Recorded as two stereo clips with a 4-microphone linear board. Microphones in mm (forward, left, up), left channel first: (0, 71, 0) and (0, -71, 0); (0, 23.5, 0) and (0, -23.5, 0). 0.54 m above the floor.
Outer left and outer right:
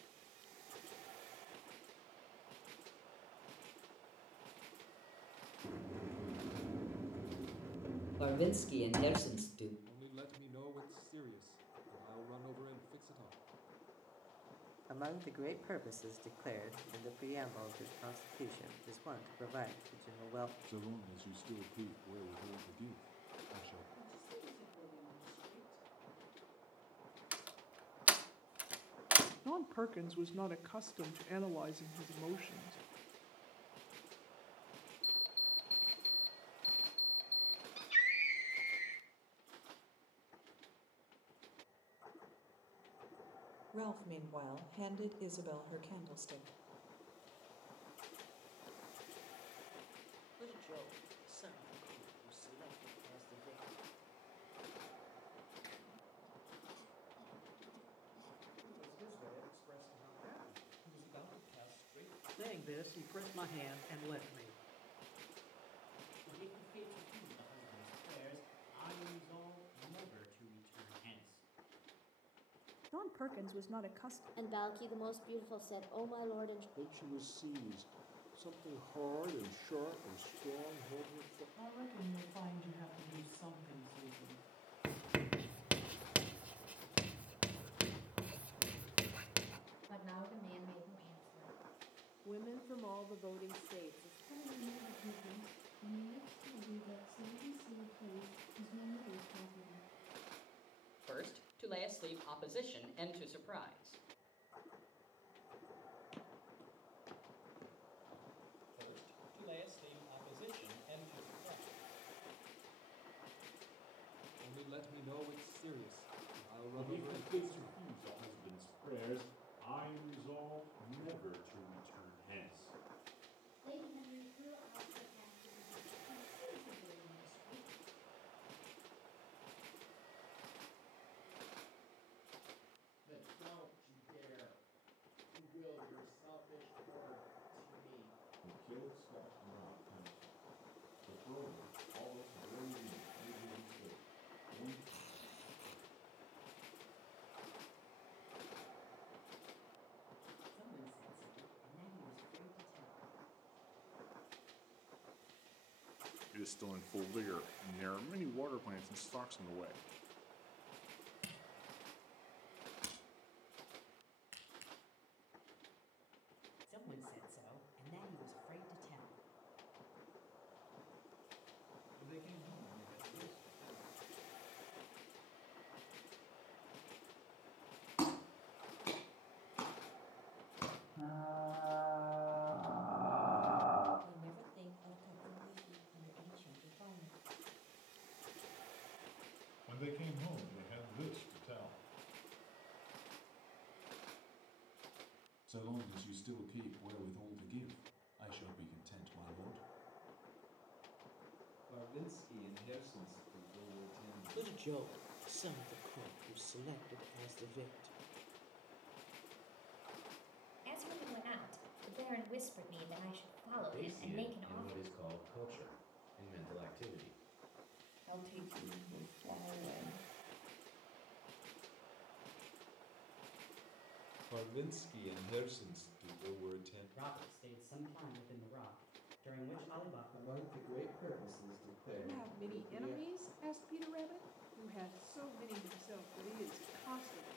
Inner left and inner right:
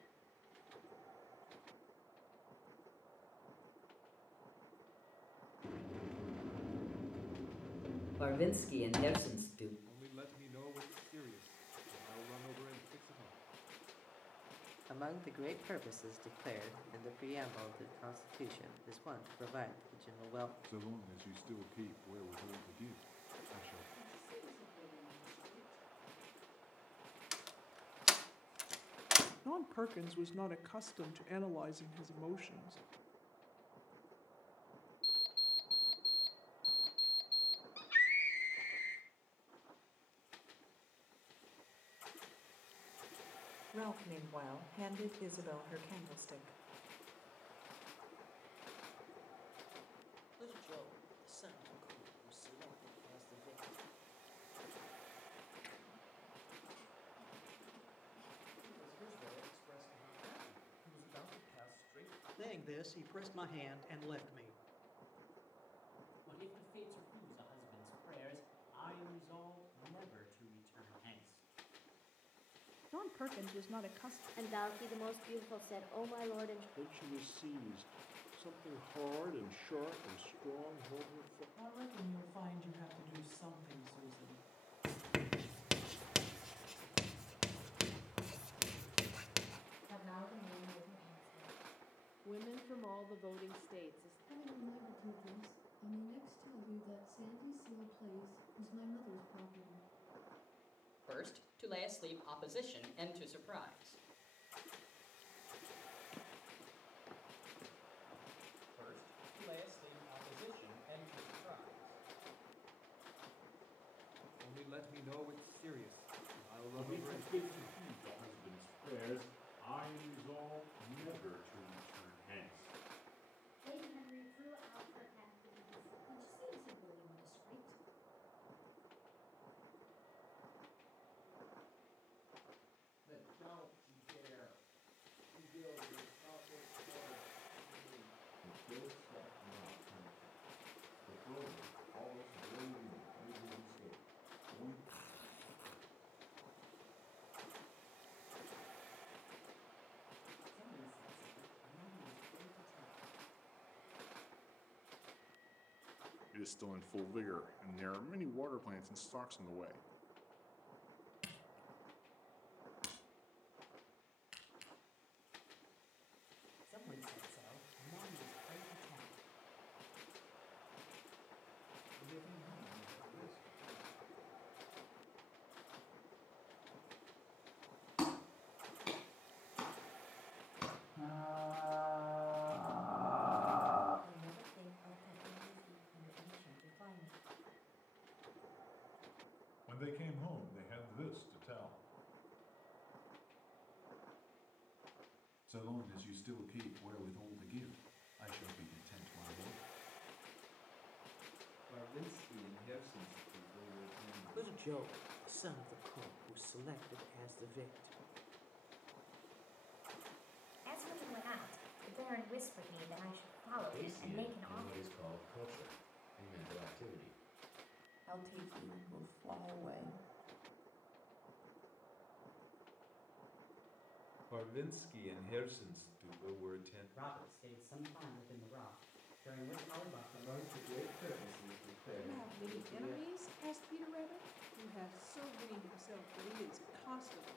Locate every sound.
5.6 s a sliding door: 20° right (ahead or behind), 0.7 m
8.2 s a man speaking: 45° left (ahead or behind), 2 m
9.9 s a man speaking: 35° right (ahead or behind), 1.2 m
14.9 s a man speaking: 20° right (ahead or behind), 1.1 m
20.7 s a man speaking: 35° right (ahead or behind), 0.8 m
23.9 s a woman speaking: 75° left (ahead or behind), 7 m
27.3 s a door slam: 10° right (ahead or behind), 0.8 m
29.4 s a woman speaking: 5° right (ahead or behind), 0.8 m
35.0 s an alarm clock: 10° left (ahead or behind), 0.6 m
37.8 s a scream: 55° left (ahead or behind), 3 m
43.7 s a woman speaking: 40° right (ahead or behind), 1.5 m
50.4 s a woman speaking: 5° right (ahead or behind), 1.8 m
55.6 s a squeak: 25° left (ahead or behind), 2 m
58.7 s a man speaking: 15° right (ahead or behind), 2.5 m
60.9 s a man speaking: 55° left (ahead or behind), 2.5 m
62.4 s a man speaking: 10° left (ahead or behind), 1.6 m
66.3 s a man speaking: 75° left (ahead or behind), 4 m
72.9 s a woman speaking: 20° right (ahead or behind), 0.9 m
74.4 s a woman speaking: 35° left (ahead or behind), 1.0 m
76.8 s a man speaking: 25° right (ahead or behind), 1.1 m
81.6 s a woman speaking: 10° left (ahead or behind), 4 m
84.8 s writing: 10° right (ahead or behind), 0.6 m
89.9 s a woman speaking: 5° left (ahead or behind), 9.5 m
92.2 s a woman speaking: 15° left (ahead or behind), 0.8 m
94.3 s a woman speaking: 75° left (ahead or behind), 7 m
101.1 s a man speaking: 10° left (ahead or behind), 2.5 m
106.1 s footsteps: centre (ahead or behind), 0.7 m; by 108.7 s 30° left (ahead or behind), 3 m
108.8 s a man speaking: 65° right (ahead or behind), 2.5 m
114.4 s a man speaking: 40° right (ahead or behind), 1.5 m
116.8 s a man speaking: 35° left (ahead or behind), 7.5 m
123.6 s a woman speaking: 45° right (ahead or behind), 3.5 m
126.1 s a woman speaking: 5° left (ahead or behind), 7 m
133.1 s a woman speaking: 80° left, 4 m
138.4 s a man speaking: 45° left (ahead or behind), 3 m
144.9 s tearing paper: 50° left (ahead or behind), 1.8 m
150.5 s a woman speaking: 5° right (ahead or behind), 8 m
156.3 s a man speaking: centre (ahead or behind), 0.7 m
161.2 s a camera shutter: 15° right (ahead or behind), 2.5 m
166.7 s a woman speaking: 60° left (ahead or behind), 3.5 m
172.0 s a man speaking: 80° left, 6 m
178.0 s a clap: 15° left (ahead or behind), 5 m
181.0 s frying: 5° right (ahead or behind), 9 m
184.0 s a woman speaking: 45° right (ahead or behind), 3.5 m
189.7 s a man speaking: 55° left (ahead or behind), 3 m
195.5 s a man speaking: 35° right (ahead or behind), 3 m
201.7 s a man speaking: 55° left (ahead or behind), 7.5 m
204.3 s a woman speaking: 55° right (ahead or behind), 1.3 m
210.7 s a woman speaking: 55° right (ahead or behind), 3 m
213.7 s a man speaking: 10° left (ahead or behind), 8.5 m
218.1 s a woman speaking: 70° right (ahead or behind), 2.5 m
224.3 s a man speaking: 40° right (ahead or behind), 2 m
226.9 s a man speaking: 65° left (ahead or behind), 3 m
230.1 s a man speaking: 55° left (ahead or behind), 6 m
231.9 s a woman speaking: 10° right (ahead or behind), 1.4 m